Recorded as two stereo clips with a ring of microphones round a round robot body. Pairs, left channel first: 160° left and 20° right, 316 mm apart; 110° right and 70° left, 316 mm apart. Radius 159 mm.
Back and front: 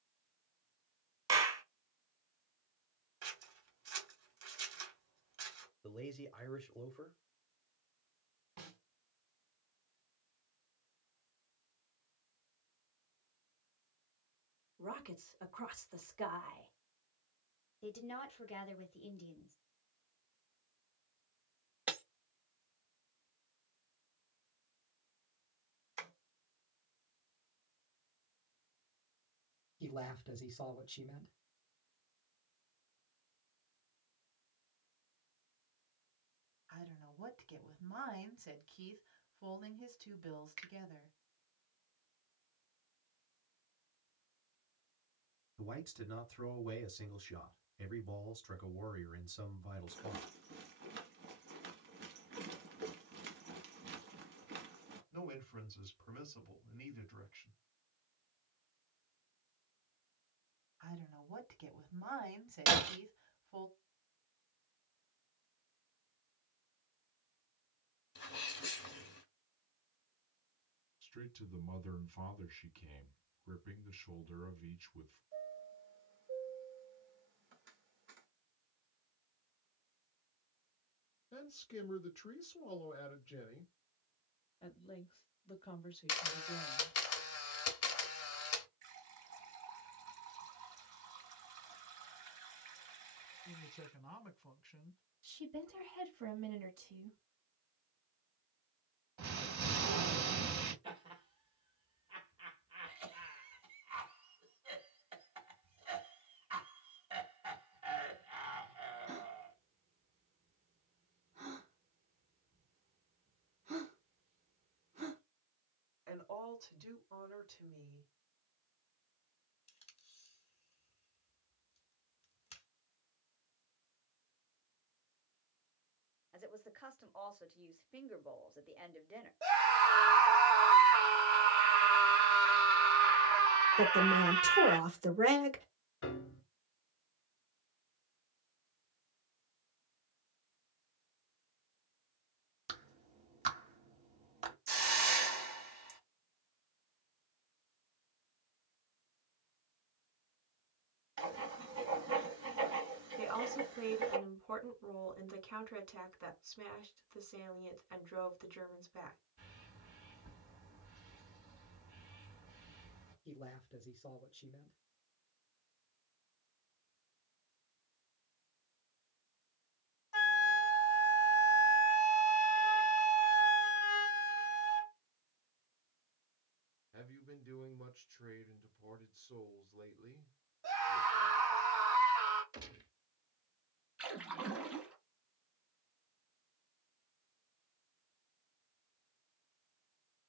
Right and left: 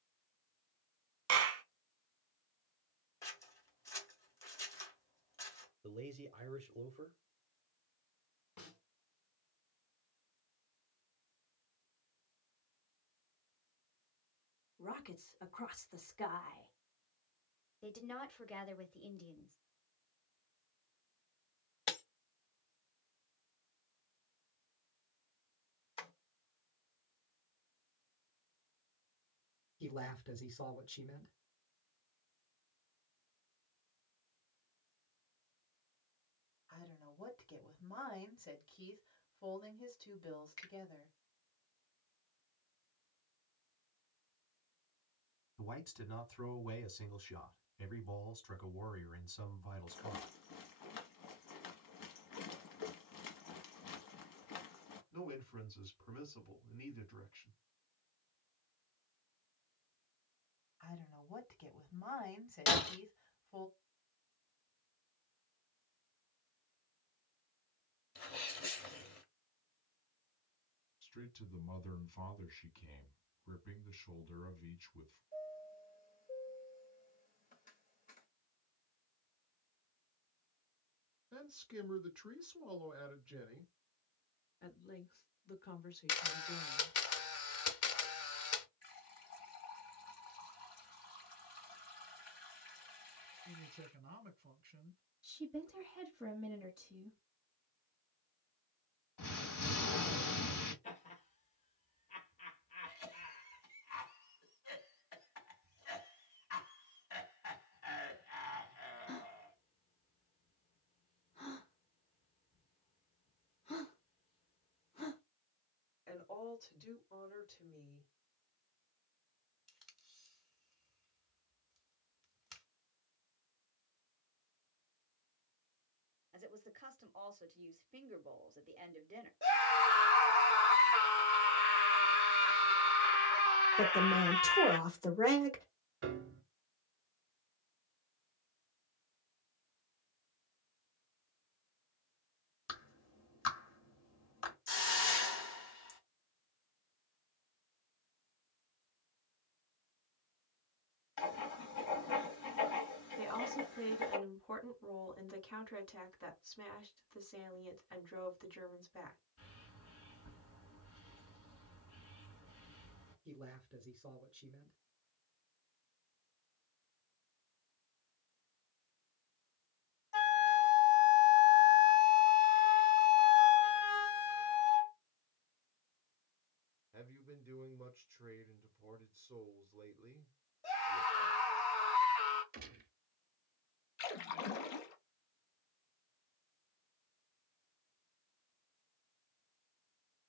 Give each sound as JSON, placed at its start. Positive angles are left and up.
{"t": 1.3, "sound": "a clap", "azimuth_deg": 50, "distance_m": 0.8}
{"t": 3.2, "sound": "scissors", "azimuth_deg": -35, "distance_m": 1.4}
{"t": 5.8, "sound": "a man speaking", "azimuth_deg": 70, "distance_m": 0.9}
{"t": 8.6, "sound": "a snare drum", "azimuth_deg": -75, "distance_m": 2.5}
{"t": 14.8, "sound": "a woman speaking", "azimuth_deg": -70, "distance_m": 1.5}
{"t": 17.8, "sound": "a woman speaking", "azimuth_deg": 165, "distance_m": 1.0}
{"t": 21.9, "sound": "breaking glass", "azimuth_deg": -110, "distance_m": 0.8}
{"t": 26.0, "sound": "tapping", "azimuth_deg": -60, "distance_m": 1.0}
{"t": 29.8, "sound": "a man speaking", "azimuth_deg": -135, "distance_m": 1.6}
{"t": 36.7, "sound": "a woman speaking", "azimuth_deg": -45, "distance_m": 1.8}
{"t": 40.6, "sound": "a finger snap", "azimuth_deg": -35, "distance_m": 1.5}
{"t": 45.6, "sound": "a man speaking", "azimuth_deg": -70, "distance_m": 2.5}
{"t": 49.9, "sound": "a rattle", "azimuth_deg": -85, "distance_m": 0.8}
{"t": 55.1, "sound": "a man speaking", "azimuth_deg": -75, "distance_m": 2.5}
{"t": 60.8, "sound": "a woman speaking", "azimuth_deg": -50, "distance_m": 2.5}
{"t": 62.7, "sound": "breaking glass", "azimuth_deg": -55, "distance_m": 1.9}
{"t": 68.2, "sound": "a sneeze", "azimuth_deg": -160, "distance_m": 1.2}
{"t": 71.0, "sound": "a man speaking", "azimuth_deg": -65, "distance_m": 2.5}
{"t": 75.3, "sound": "a chime", "azimuth_deg": -55, "distance_m": 1.3}
{"t": 81.3, "sound": "a man speaking", "azimuth_deg": 150, "distance_m": 1.4}
{"t": 84.6, "sound": "a woman speaking", "azimuth_deg": -145, "distance_m": 0.9}
{"t": 86.1, "sound": "a camera shutter", "azimuth_deg": -160, "distance_m": 0.8}
{"t": 88.8, "sound": "a running tap", "azimuth_deg": -70, "distance_m": 2.5}
{"t": 93.5, "sound": "a man speaking", "azimuth_deg": 70, "distance_m": 1.1}
{"t": 95.2, "sound": "a woman speaking", "azimuth_deg": -35, "distance_m": 2.0}
{"t": 99.2, "sound": "an explosion", "azimuth_deg": -80, "distance_m": 2.0}
{"t": 100.8, "sound": "laughter", "azimuth_deg": -75, "distance_m": 1.0}
{"t": 102.9, "sound": "a cough", "azimuth_deg": -90, "distance_m": 2.0}
{"t": 109.1, "sound": "a gasp", "azimuth_deg": -65, "distance_m": 0.9}
{"t": 116.1, "sound": "a woman speaking", "azimuth_deg": -60, "distance_m": 1.8}
{"t": 119.7, "sound": "tape being pulled", "azimuth_deg": 155, "distance_m": 1.1}
{"t": 126.3, "sound": "a woman speaking", "azimuth_deg": 60, "distance_m": 0.8}
{"t": 129.4, "sound": "a scream", "azimuth_deg": -65, "distance_m": 1.8}
{"t": 133.8, "sound": "a woman speaking", "azimuth_deg": -50, "distance_m": 1.1}
{"t": 136.0, "sound": "a piano", "azimuth_deg": 115, "distance_m": 0.5}
{"t": 142.7, "sound": "a clap", "azimuth_deg": -85, "distance_m": 1.4}
{"t": 144.7, "sound": "a hiss", "azimuth_deg": -75, "distance_m": 1.4}
{"t": 151.2, "sound": "writing", "azimuth_deg": -80, "distance_m": 1.9}
{"t": 153.2, "sound": "a woman speaking", "azimuth_deg": -40, "distance_m": 2.5}
{"t": 159.4, "sound": "a bird", "azimuth_deg": -80, "distance_m": 2.5}
{"t": 163.2, "sound": "a man speaking", "azimuth_deg": 145, "distance_m": 1.5}
{"t": 170.1, "sound": "a flute", "azimuth_deg": -165, "distance_m": 0.7}
{"t": 176.9, "sound": "a man speaking", "azimuth_deg": -5, "distance_m": 1.5}
{"t": 180.6, "sound": "a scream", "azimuth_deg": -45, "distance_m": 1.8}
{"t": 182.5, "sound": "a gunshot", "azimuth_deg": 40, "distance_m": 0.7}
{"t": 184.0, "sound": "a splash", "azimuth_deg": -110, "distance_m": 0.7}